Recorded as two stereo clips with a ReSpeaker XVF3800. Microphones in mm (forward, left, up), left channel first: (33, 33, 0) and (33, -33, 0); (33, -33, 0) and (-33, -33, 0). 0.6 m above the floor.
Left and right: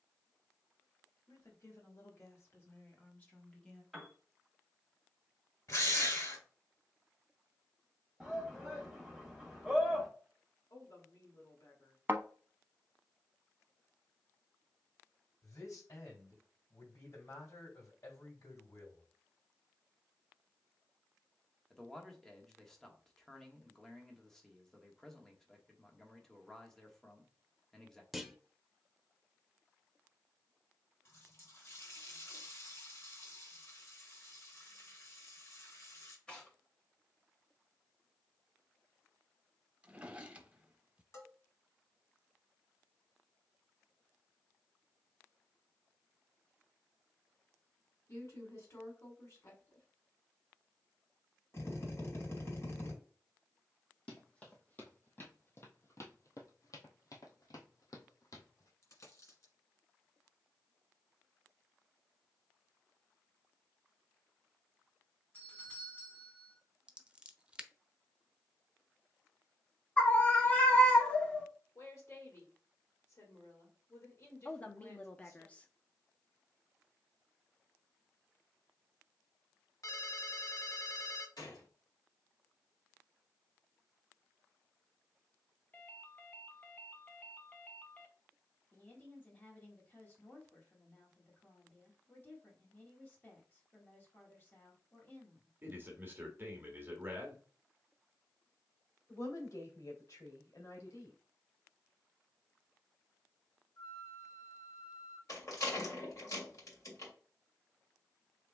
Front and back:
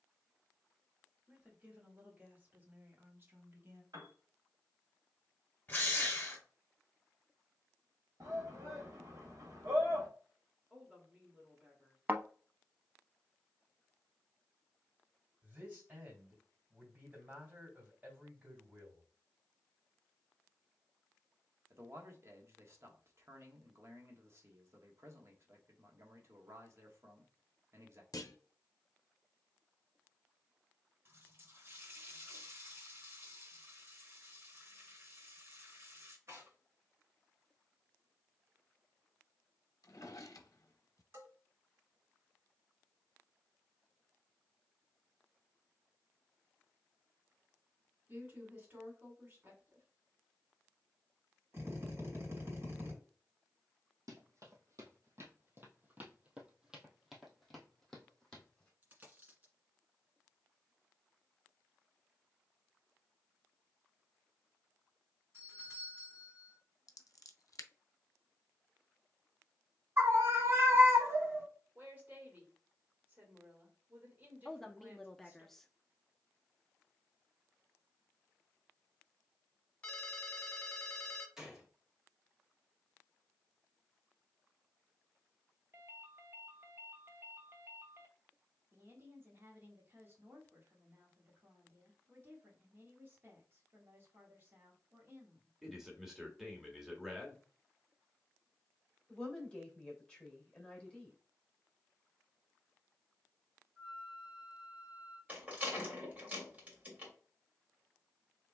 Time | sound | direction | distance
1.3 | a woman speaking | 110° left | 2 m
3.9 | a piano | 175° right | 1.4 m
5.7 | a drill | 60° left | 1.4 m
8.2 | a shout | 170° right | 1.1 m
10.7 | a woman speaking | 95° left | 1.7 m
12.1 | a thud | 130° right | 0.6 m
15.4 | a man speaking | 120° left | 2.5 m
21.7 | a man speaking | 170° left | 1.1 m
28.1 | a clunk | 5° right | 0.5 m
31.1 | a running tap | 130° left | 1.3 m
36.3 | tearing paper | 160° left | 1.7 m
39.8 | a drawer | 20° right | 0.7 m
41.1 | a bell | 135° left | 1.8 m
48.1 | a woman speaking | 130° left | 2.5 m
51.5 | a drill | 135° left | 2 m
54.1 | running footsteps | 160° left | 1.6 m
58.8 | a dropped coin | 120° left | 1.4 m
65.3 | a doorbell | 140° left | 2.5 m
66.9 | scissors | 20° right | 0.5 m
70.0 | a scream | 150° left | 1.2 m
71.8 | a woman speaking | 120° left | 2.5 m
74.5 | a woman speaking | 70° left | 0.6 m
79.8 | a ringtone | 65° left | 1.6 m
81.4 | a gunshot | 100° left | 1.5 m
85.7 | a ringtone | 150° left | 0.8 m
88.7 | a woman speaking | 140° left | 1.8 m
95.6 | a man speaking | 100° right | 1.4 m
99.1 | a woman speaking | 70° left | 1.9 m
103.8 | a flute | 105° left | 1.6 m
105.3 | a rattle | 115° left | 2.5 m